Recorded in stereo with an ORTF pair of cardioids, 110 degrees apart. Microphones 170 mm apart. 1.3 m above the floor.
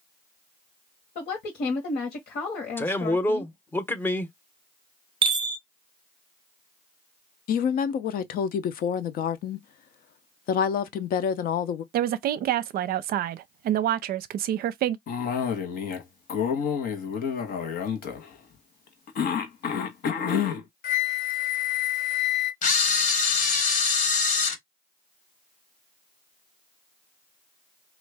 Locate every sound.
1.1 s a woman speaking: 70° left, 1.3 m
2.8 s a man speaking: 15° left, 0.8 m
5.2 s a chime: 30° right, 0.5 m
7.5 s a woman speaking: 60° left, 0.7 m
11.9 s a woman speaking: 65° right, 0.6 m
15.1 s a cough: 60° left, 1.3 m
20.8 s a flute: 60° left, 1.2 m
22.6 s a camera shutter: 50° left, 1.0 m